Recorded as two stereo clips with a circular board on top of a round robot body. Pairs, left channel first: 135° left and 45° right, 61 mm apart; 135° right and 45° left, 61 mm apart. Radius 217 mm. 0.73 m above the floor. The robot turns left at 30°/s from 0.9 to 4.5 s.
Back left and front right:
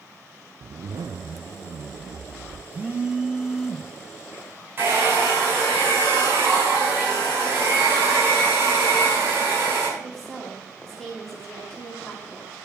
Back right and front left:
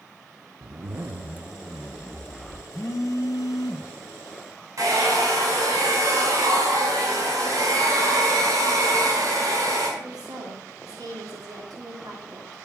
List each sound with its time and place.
0.6 s a zipper: 10° right, 0.6 m; by 2.6 s 60° right, 0.6 m
2.7 s a phone buzzing: 105° right, 0.9 m; by 5.8 s 160° right, 0.9 m
4.8 s a hair dryer: 10° left, 5 m
10.0 s a woman speaking: 50° left, 3 m